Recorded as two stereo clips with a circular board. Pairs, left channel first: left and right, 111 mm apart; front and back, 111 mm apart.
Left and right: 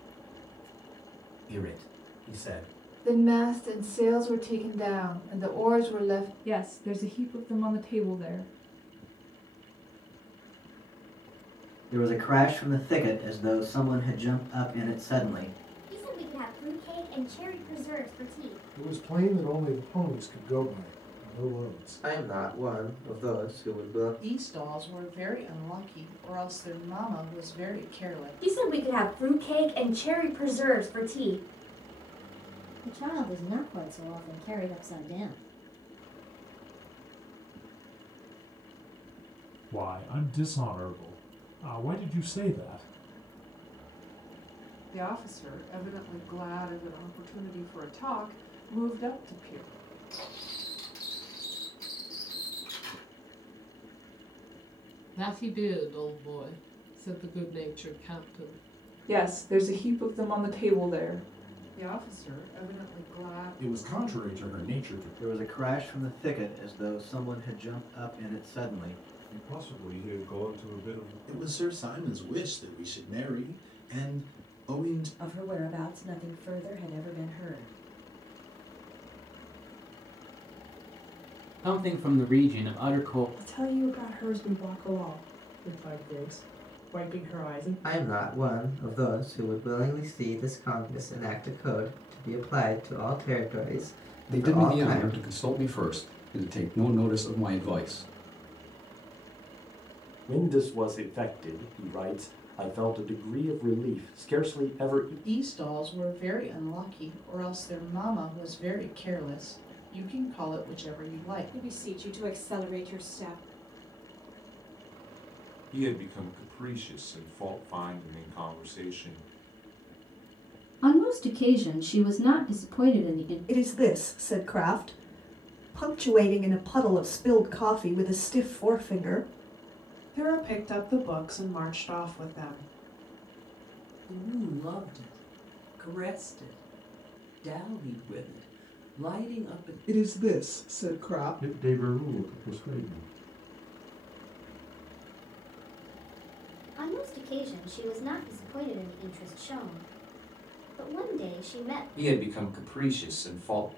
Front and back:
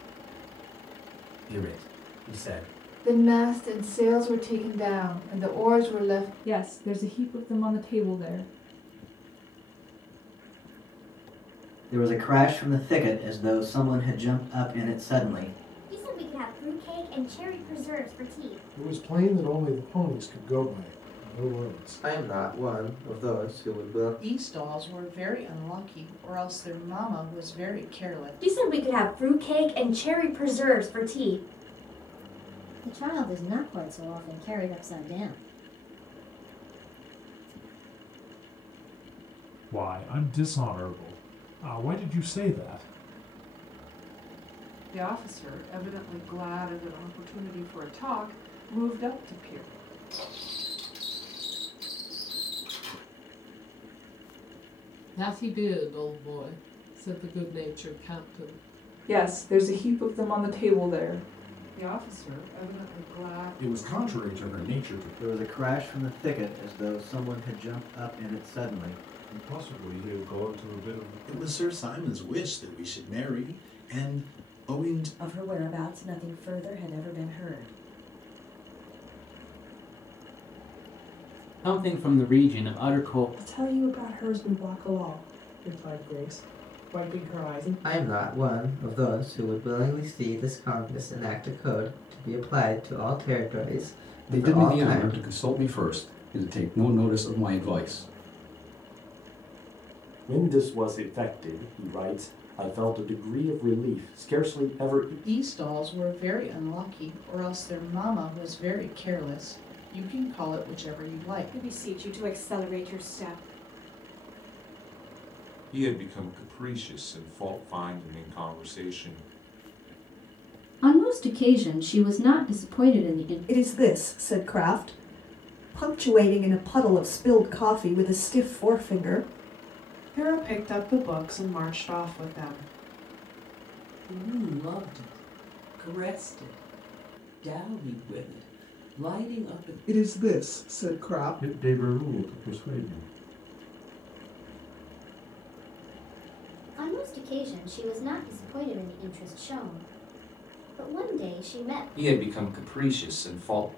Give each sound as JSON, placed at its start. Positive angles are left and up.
{"t": 1.5, "sound": "a man speaking", "azimuth_deg": 170, "distance_m": 1.6}
{"t": 3.0, "sound": "a woman speaking", "azimuth_deg": -125, "distance_m": 1.4}
{"t": 6.5, "sound": "a woman speaking", "azimuth_deg": 10, "distance_m": 1.4}
{"t": 11.9, "sound": "a man speaking", "azimuth_deg": 135, "distance_m": 1.7}
{"t": 15.9, "sound": "a woman speaking", "azimuth_deg": 110, "distance_m": 1.5}
{"t": 18.8, "sound": "a man speaking", "azimuth_deg": 60, "distance_m": 1.3}
{"t": 22.0, "sound": "a man speaking", "azimuth_deg": -140, "distance_m": 1.7}
{"t": 24.2, "sound": "a woman speaking", "azimuth_deg": -110, "distance_m": 1.1}
{"t": 28.4, "sound": "a woman speaking", "azimuth_deg": 65, "distance_m": 1.3}
{"t": 32.9, "sound": "a woman speaking", "azimuth_deg": -125, "distance_m": 1.7}
{"t": 39.7, "sound": "a man speaking", "azimuth_deg": 85, "distance_m": 1.6}
{"t": 44.9, "sound": "a woman speaking", "azimuth_deg": 110, "distance_m": 1.2}
{"t": 50.1, "sound": "cutlery clinking", "azimuth_deg": 145, "distance_m": 1.4}
{"t": 55.2, "sound": "a woman speaking", "azimuth_deg": 30, "distance_m": 1.2}
{"t": 59.1, "sound": "a woman speaking", "azimuth_deg": -120, "distance_m": 1.4}
{"t": 61.8, "sound": "a woman speaking", "azimuth_deg": 130, "distance_m": 2.0}
{"t": 63.6, "sound": "a man speaking", "azimuth_deg": -130, "distance_m": 2.0}
{"t": 65.2, "sound": "a man speaking", "azimuth_deg": 170, "distance_m": 1.8}
{"t": 69.5, "sound": "a man speaking", "azimuth_deg": 145, "distance_m": 2.0}
{"t": 71.3, "sound": "a man speaking", "azimuth_deg": -95, "distance_m": 1.2}
{"t": 75.2, "sound": "a woman speaking", "azimuth_deg": -140, "distance_m": 1.0}
{"t": 81.6, "sound": "a man speaking", "azimuth_deg": -50, "distance_m": 1.1}
{"t": 83.4, "sound": "a woman speaking", "azimuth_deg": 155, "distance_m": 1.8}
{"t": 87.8, "sound": "a man speaking", "azimuth_deg": 150, "distance_m": 2.0}
{"t": 94.3, "sound": "a man speaking", "azimuth_deg": -170, "distance_m": 1.2}
{"t": 100.3, "sound": "a man speaking", "azimuth_deg": -165, "distance_m": 1.1}
{"t": 105.2, "sound": "a woman speaking", "azimuth_deg": 165, "distance_m": 1.8}
{"t": 111.5, "sound": "a woman speaking", "azimuth_deg": -110, "distance_m": 1.2}
{"t": 115.7, "sound": "a man speaking", "azimuth_deg": -95, "distance_m": 1.0}
{"t": 120.8, "sound": "a woman speaking", "azimuth_deg": 55, "distance_m": 1.3}
{"t": 123.5, "sound": "a woman speaking", "azimuth_deg": 25, "distance_m": 1.0}
{"t": 130.1, "sound": "a woman speaking", "azimuth_deg": 75, "distance_m": 1.3}
{"t": 134.1, "sound": "a woman speaking", "azimuth_deg": -150, "distance_m": 1.9}
{"t": 139.9, "sound": "a woman speaking", "azimuth_deg": -120, "distance_m": 1.6}
{"t": 141.4, "sound": "a man speaking", "azimuth_deg": -30, "distance_m": 1.4}
{"t": 146.8, "sound": "a woman speaking", "azimuth_deg": 145, "distance_m": 1.8}
{"t": 152.0, "sound": "a man speaking", "azimuth_deg": 130, "distance_m": 1.7}